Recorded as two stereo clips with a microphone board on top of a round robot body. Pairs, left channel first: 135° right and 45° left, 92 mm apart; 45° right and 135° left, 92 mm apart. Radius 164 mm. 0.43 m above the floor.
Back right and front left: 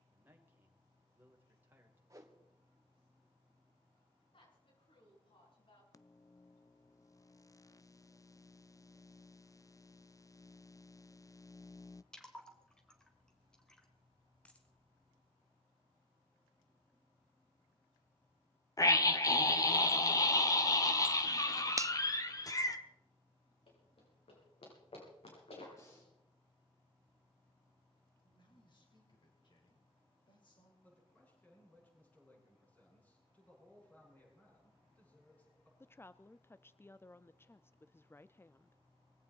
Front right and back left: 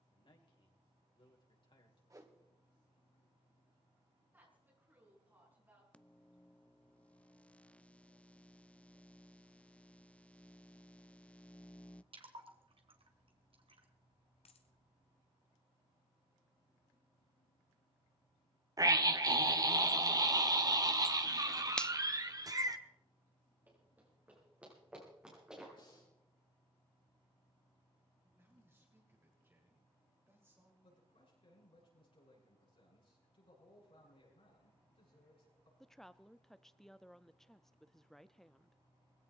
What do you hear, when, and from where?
0.1 s a man speaking: 20° right, 2.5 m
2.1 s a whoosh: 90° left, 2 m
4.3 s a woman speaking: 155° right, 8.5 m
5.9 s a microwave: 115° right, 0.6 m
12.1 s a splash: 145° left, 2 m
14.4 s a dropped coin: 55° right, 1.1 m
18.8 s a scream: straight behind, 2.0 m
21.8 s a finger snap: 30° left, 0.7 m
23.7 s running footsteps: 155° right, 6.5 m; by 25.7 s 145° right, 7 m
25.8 s breathing: 80° right, 8 m
28.2 s a man speaking: 165° right, 3.5 m
30.8 s a man speaking: 60° right, 7.5 m
35.8 s a woman speaking: 130° right, 0.7 m